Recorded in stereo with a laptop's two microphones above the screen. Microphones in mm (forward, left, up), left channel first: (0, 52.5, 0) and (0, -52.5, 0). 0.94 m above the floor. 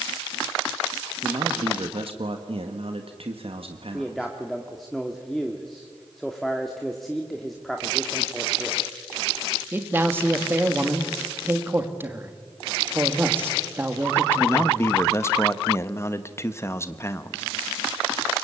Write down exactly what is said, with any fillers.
The amount of beaver thus brought in amounted to two thousand pounds. We adopted Uncle Snow's views, so far as to accede to his proposition forthwith. If thou see a fair woman, take court to her, for thus thou wilt... The amount of beaver thus brought in amounted to two thousand pounds.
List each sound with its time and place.
1.2 s a man speaking: 65° right (ahead or behind), 1.5 m
3.9 s a man speaking: centre (ahead or behind), 1.9 m
9.7 s a man speaking: 20° right (ahead or behind), 1.4 m
14.4 s a man speaking: 25° left (ahead or behind), 0.8 m